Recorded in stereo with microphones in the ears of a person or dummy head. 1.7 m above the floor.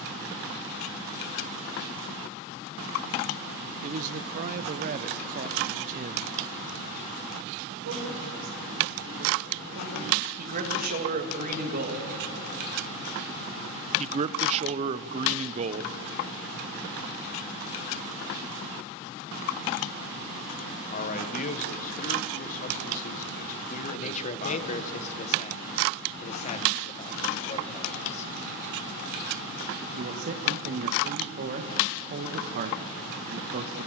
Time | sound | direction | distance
3.8 | a man speaking | 45° right (ahead or behind) | 0.6 m
7.7 | a woman speaking | 70° right (ahead or behind) | 7 m
10.4 | a man speaking | 45° right (ahead or behind) | 2.5 m
14.0 | a man speaking | 30° right (ahead or behind) | 0.8 m
20.9 | a man speaking | 45° left (ahead or behind) | 1.6 m
23.9 | a man speaking | 40° left (ahead or behind) | 1.5 m
29.9 | a man speaking | 45° right (ahead or behind) | 1.4 m